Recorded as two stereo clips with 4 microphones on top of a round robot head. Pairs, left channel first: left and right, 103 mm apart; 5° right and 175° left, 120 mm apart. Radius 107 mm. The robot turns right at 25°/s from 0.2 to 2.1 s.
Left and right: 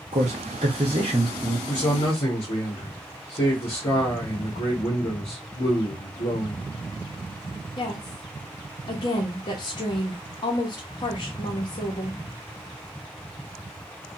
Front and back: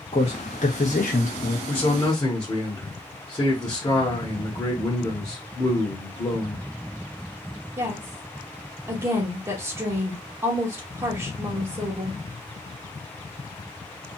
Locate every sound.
0.1 s a man speaking: 55° right, 0.7 m; by 1.6 s 20° right, 0.7 m
1.7 s a man speaking: 45° left, 1.0 m; by 6.7 s 55° left, 1.0 m
7.8 s a woman speaking: 115° left, 0.8 m